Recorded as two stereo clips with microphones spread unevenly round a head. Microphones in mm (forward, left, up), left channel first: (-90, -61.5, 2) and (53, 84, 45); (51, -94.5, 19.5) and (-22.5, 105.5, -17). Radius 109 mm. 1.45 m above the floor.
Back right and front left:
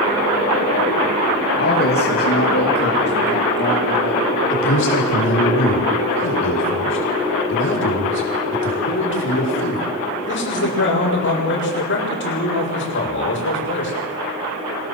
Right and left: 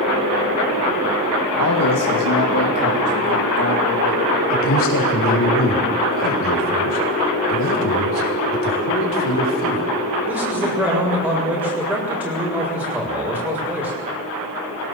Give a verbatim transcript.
All this is not what comes with it. It goes like another room, quietly at first, but afterwards, with a horrid feel of fear. This is the ground upon which the rectitude of his cause was based.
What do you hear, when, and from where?
1.6 s a man speaking: 90° right, 2 m; by 4.4 s 95° right, 4.5 m
4.5 s a man speaking: 100° right, 5.5 m
10.3 s a man speaking: 165° right, 7 m